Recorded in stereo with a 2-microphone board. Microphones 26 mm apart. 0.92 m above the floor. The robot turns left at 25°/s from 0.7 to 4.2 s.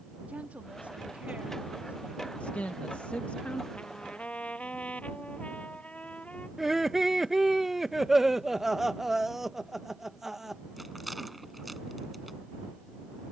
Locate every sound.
0.3 s a woman speaking: 80° right; by 2.9 s 140° right
2.4 s a woman speaking: 95° left; by 3.6 s 65° left
3.7 s a trumpet: 45° left (ahead or behind); by 6.5 s 60° left (ahead or behind)
6.6 s laughter: 15° right (ahead or behind)
10.8 s a rattle: 5° right (ahead or behind)